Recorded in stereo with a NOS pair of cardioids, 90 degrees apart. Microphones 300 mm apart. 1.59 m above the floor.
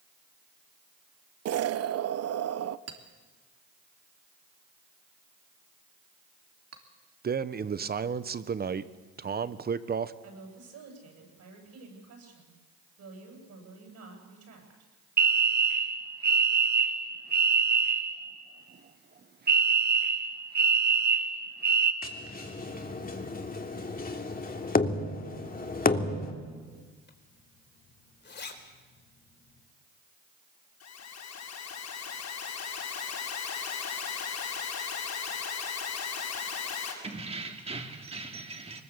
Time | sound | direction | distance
1.4 | an explosion | 60° right | 0.9 m
2.9 | a clink | 60° right | 3 m
7.2 | a man speaking | 35° right | 1.2 m
10.2 | a woman speaking | 65° right | 9.5 m
15.2 | a fire alarm | 35° right | 1.7 m
22.0 | tapping | 30° left | 3 m
27.1 | a zipper | 40° left | 4.5 m
30.8 | an alarm | 65° left | 7 m
37.0 | keys jangling | 20° right | 3 m